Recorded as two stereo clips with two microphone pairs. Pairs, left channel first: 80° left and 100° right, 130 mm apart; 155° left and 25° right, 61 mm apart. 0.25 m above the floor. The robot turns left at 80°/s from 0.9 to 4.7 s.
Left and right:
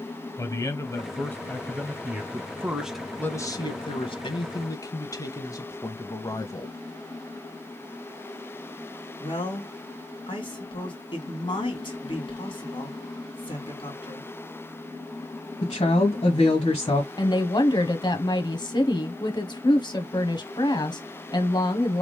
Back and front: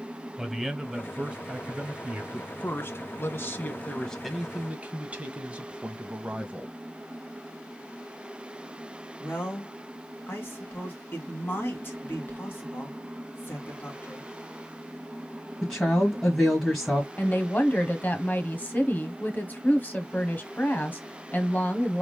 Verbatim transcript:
by the end of that first academic year. First, let us see if there is anything that can be taken as a point of arrival. Well, I suppose it might be possible, said the doctor. The child availed herself, and they wondered at that mighty city with its roofs of burnished brass and long and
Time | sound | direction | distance
0.4 | a man speaking | 60° left | 1.1 m
2.3 | a man speaking | 135° right | 1.2 m
9.2 | a man speaking | 115° left | 2.5 m
15.6 | a woman speaking | 85° left | 1.5 m
17.2 | a woman speaking | 115° left | 1.2 m